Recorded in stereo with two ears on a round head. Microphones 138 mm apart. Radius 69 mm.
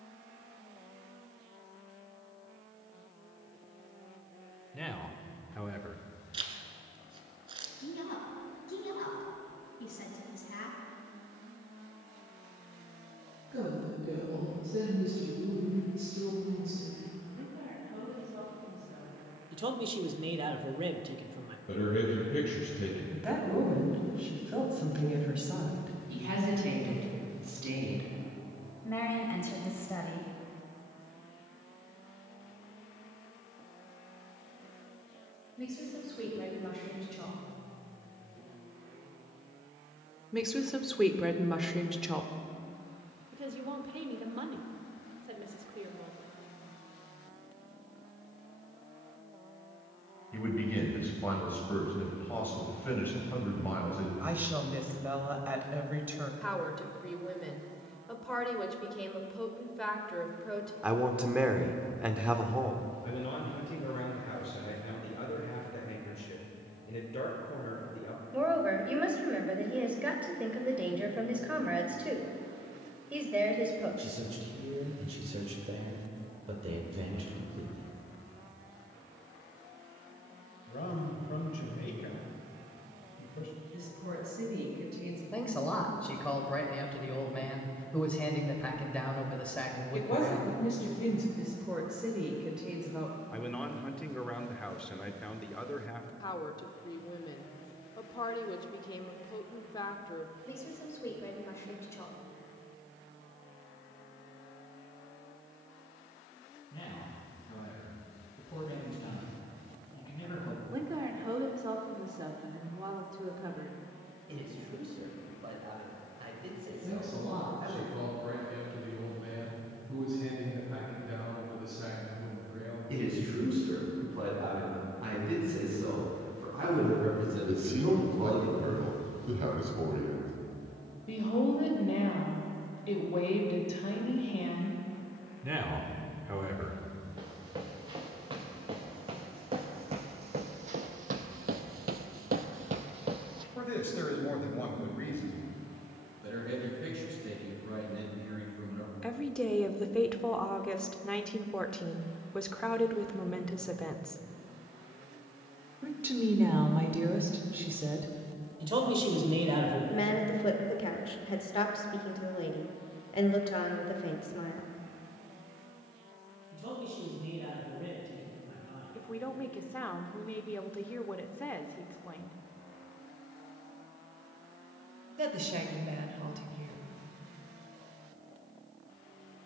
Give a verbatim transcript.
Now, however, "Gee up, gee up," he said to his hat. "Got to go. Said Mister Woodard still wants me." Empire totally self-policed though. He told me she was made out of a rib taken from my... Better have your pictures taken. At that moment, she felt something at her side. He hesitated, stayed. Marion entered his study. Mix with some sweet bread and mushrooms chopped. Mix with some sweet bread and mushrooms chopped. Because you won't pay me the money, said Missus Clear boldly. He would begin his final spurt, an impossible finish of one hundred miles in. I shall miss Bella at every turn. Power to free women, a party which became a potent factor of protest. I want to marry and have a home. By the non-hunting around the house, I had found the other half of the handkerchief in a dark corner of the upper... Moreover, you must remember that he has got to think of the danger from his comrades, too. He's there at his post. She searched here and she searched there, but they had vanished completely. Rum from Jamaica. First... This port city contains... Thanks a lot, she called brightly up to the old man, who was handing the packet down over the sagging wood. It wasn't with Mister Finn's... This port city contains about... I went on hunting around the house and I found the other half... Power to free women, a party which became a potent factor... Mix with some sweet bread and mushrooms chopped. Now, however, the poor man was dying. You can never hope. Blenkiron hove himself from the sofa and waddled to a cupboard. It is true, sir, but, uh, I did say so. Thanks a lot, she called brightly up to the old man, who was handing the packet down over the sagging wooden rail. It is true, sir, but, uh, I did say so, for I would have represented the seal of quality pearl. But how does Orient? Behold it now. It waved a tiny hand. Now, however... For this, there is more than one good reason. Better have your pictures taken, cried Ned peering from an upper... Every day of the fateful August nineteen fourteen was crowded with momentous events. "Bring to me now, my dearest," she said. He told me she was made out of a... The man at the foot of the couch had stopped speaking to the lady and looked on with a faint smile. He told me she was made out of a rib taken from my body. If we don't make a sound, we may be able to hear what it says, he explained. Said the shaggy man, halting here.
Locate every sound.
4.7 s a man speaking: 5° left (ahead or behind), 1.1 m; by 6.1 s centre (ahead or behind), 0.8 m
6.3 s a zipper: 35° right (ahead or behind), 1.1 m
7.8 s a woman speaking: 65° left (ahead or behind), 3.5 m
13.5 s a woman speaking: 75° right (ahead or behind), 5.5 m
17.3 s a woman speaking: 45° right (ahead or behind), 6 m
19.5 s a man speaking: 35° right (ahead or behind), 0.8 m
21.7 s a man speaking: 55° left (ahead or behind), 2 m
23.1 s a woman speaking: 5° right (ahead or behind), 3 m
26.1 s a woman speaking: 75° right (ahead or behind), 4 m
28.8 s a woman speaking: 15° left (ahead or behind), 2.5 m
35.6 s a woman speaking: 5° left (ahead or behind), 2.5 m
40.3 s a woman speaking: 5° right (ahead or behind), 0.9 m
43.3 s a woman speaking: 35° right (ahead or behind), 1.1 m
50.3 s a man speaking: 15° left (ahead or behind), 3 m
54.2 s a woman speaking: 10° right (ahead or behind), 1.5 m
56.4 s a woman speaking: 5° left (ahead or behind), 1.4 m
60.8 s a man speaking: 10° right (ahead or behind), 1.0 m
63.0 s a man speaking: 40° left (ahead or behind), 1.5 m
68.3 s a woman speaking: 10° right (ahead or behind), 1.6 m
74.0 s a man speaking: 40° right (ahead or behind), 1.6 m
80.7 s a man speaking: 55° left (ahead or behind), 2 m
83.7 s a woman speaking: 75° right (ahead or behind), 4 m
85.3 s a man speaking: 10° left (ahead or behind), 2 m
89.9 s a woman speaking: 40° left (ahead or behind), 1.8 m
91.4 s a woman speaking: 5° right (ahead or behind), 1.5 m
93.3 s a man speaking: 5° left (ahead or behind), 0.9 m
96.2 s a woman speaking: 25° left (ahead or behind), 0.8 m
100.5 s a woman speaking: 20° left (ahead or behind), 2 m
106.7 s a man speaking: 25° left (ahead or behind), 2.5 m
110.7 s a woman speaking: 25° right (ahead or behind), 0.9 m
114.3 s a man speaking: 35° right (ahead or behind), 2.5 m
116.8 s a man speaking: 25° right (ahead or behind), 4.5 m
122.9 s a man speaking: 35° right (ahead or behind), 4.5 m
127.5 s a man speaking: 45° right (ahead or behind), 2.5 m
131.1 s a woman speaking: 45° left (ahead or behind), 2 m
135.4 s a man speaking: 15° right (ahead or behind), 1.5 m
137.2 s running footsteps: 25° right (ahead or behind), 3 m; by 143.4 s 30° right (ahead or behind), 1.1 m
143.6 s a man speaking: 15° left (ahead or behind), 2.5 m
146.2 s a man speaking: 70° right (ahead or behind), 6 m
149.0 s a woman speaking: 5° left (ahead or behind), 0.7 m
155.8 s a woman speaking: 15° right (ahead or behind), 1.3 m
158.6 s a man speaking: 35° right (ahead or behind), 1.9 m
159.9 s a woman speaking: 35° left (ahead or behind), 1.2 m
166.5 s a man speaking: 50° right (ahead or behind), 4 m
168.9 s a woman speaking: 10° left (ahead or behind), 0.7 m
175.2 s a woman speaking: 50° right (ahead or behind), 1.6 m